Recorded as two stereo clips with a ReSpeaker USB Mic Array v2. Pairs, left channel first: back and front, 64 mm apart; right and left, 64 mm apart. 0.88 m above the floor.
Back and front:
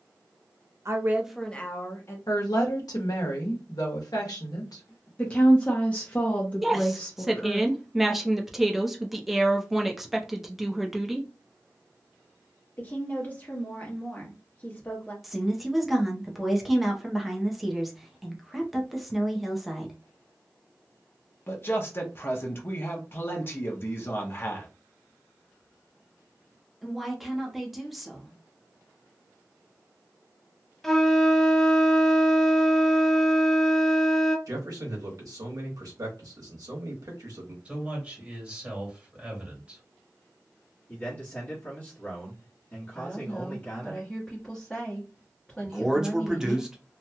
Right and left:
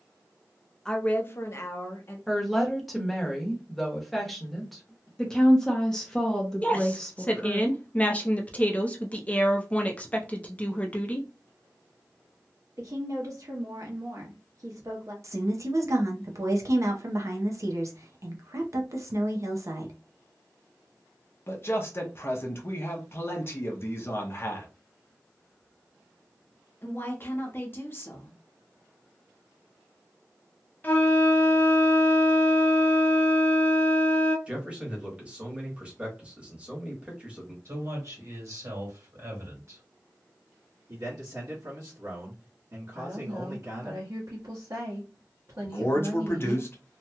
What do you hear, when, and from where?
0.8 s a woman speaking: 15° right, 0.6 m; by 2.2 s 135° right, 1.0 m
2.3 s a woman speaking: straight behind, 1.1 m
5.2 s a woman speaking: 155° right, 0.7 m
6.6 s a woman speaking: 80° right, 0.6 m
12.8 s a woman speaking: 120° left, 1.2 m
15.2 s a woman speaking: 85° left, 0.7 m
21.5 s a man speaking: 130° right, 0.7 m
26.8 s a woman speaking: 85° right, 0.8 m
30.8 s a flute: 95° right, 0.5 m
34.5 s a man speaking: 20° left, 1.2 m
37.6 s a man speaking: 70° left, 1.8 m
40.9 s a man speaking: 120° left, 1.3 m
43.0 s a woman speaking: 100° left, 1.1 m
45.6 s a man speaking: 75° right, 0.8 m